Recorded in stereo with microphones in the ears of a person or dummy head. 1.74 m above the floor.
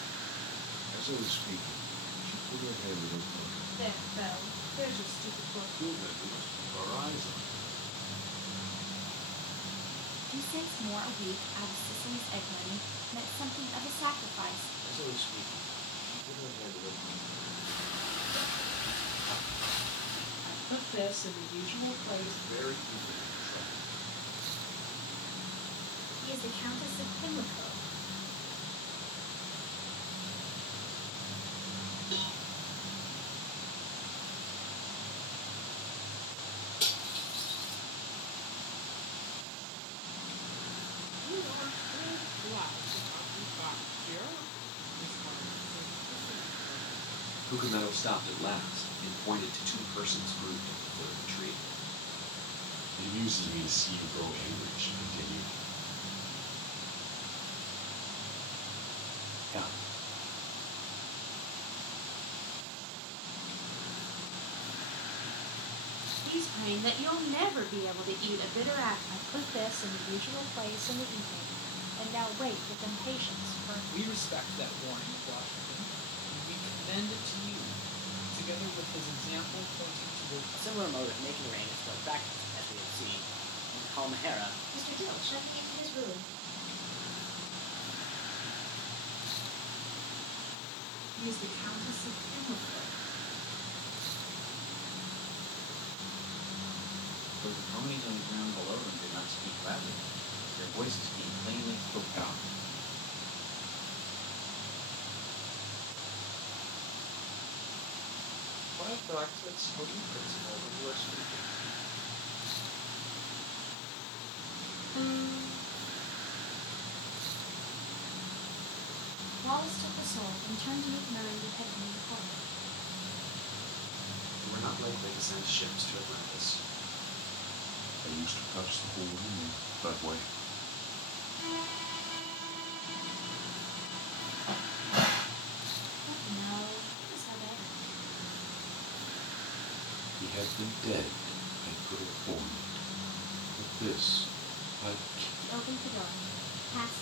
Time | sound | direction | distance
0.9 | a man speaking | 50° right (ahead or behind) | 0.6 m
3.8 | a woman speaking | centre (ahead or behind) | 1.1 m
5.8 | a man speaking | 15° right (ahead or behind) | 0.7 m
10.3 | a woman speaking | 20° right (ahead or behind) | 0.5 m
14.8 | a man speaking | 35° left (ahead or behind) | 0.7 m
17.6 | breathing | 50° left (ahead or behind) | 1.9 m
20.4 | a woman speaking | 60° left (ahead or behind) | 1.2 m
22.4 | a man speaking | 70° left (ahead or behind) | 1.4 m
26.2 | a woman speaking | 25° left (ahead or behind) | 1.3 m
32.1 | a cowbell | 50° right (ahead or behind) | 0.6 m
36.8 | cutlery clinking | 35° left (ahead or behind) | 1.2 m
41.2 | a woman speaking | 35° right (ahead or behind) | 0.6 m
47.5 | a man speaking | 40° left (ahead or behind) | 0.7 m
53.0 | a man speaking | 85° right | 0.9 m
59.5 | a man speaking | 30° right (ahead or behind) | 0.6 m
66.2 | a woman speaking | 80° right | 0.7 m
69.1 | a woman speaking | 10° right (ahead or behind) | 0.5 m
73.9 | a man speaking | 40° left (ahead or behind) | 0.7 m
80.5 | a man speaking | 15° right (ahead or behind) | 0.6 m
84.7 | a woman speaking | 65° right (ahead or behind) | 1.1 m
91.2 | a woman speaking | 25° left (ahead or behind) | 1.7 m
97.4 | a man speaking | 5° right (ahead or behind) | 1.1 m
102.1 | a man speaking | 30° left (ahead or behind) | 1.7 m
108.7 | a man speaking | 10° right (ahead or behind) | 0.8 m
115.0 | a piano | 70° left (ahead or behind) | 0.7 m
119.4 | a woman speaking | 60° right (ahead or behind) | 1.0 m
124.4 | a man speaking | 65° right (ahead or behind) | 0.9 m
128.0 | a man speaking | 15° right (ahead or behind) | 0.6 m
131.4 | a violin | 65° left (ahead or behind) | 0.9 m
134.5 | a cupboard door | 20° right (ahead or behind) | 0.8 m
136.1 | a woman speaking | 45° right (ahead or behind) | 0.6 m
140.2 | a man speaking | 30° right (ahead or behind) | 0.8 m
145.4 | a woman speaking | 85° left | 0.6 m